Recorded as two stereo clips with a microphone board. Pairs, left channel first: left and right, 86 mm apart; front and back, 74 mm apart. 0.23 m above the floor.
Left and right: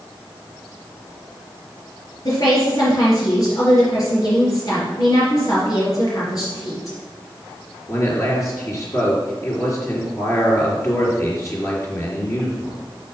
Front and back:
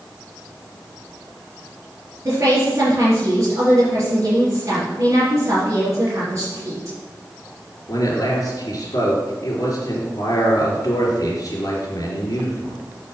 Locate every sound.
2.2 s a woman speaking: 130° left, 4.5 m
7.9 s a man speaking: 35° left, 4 m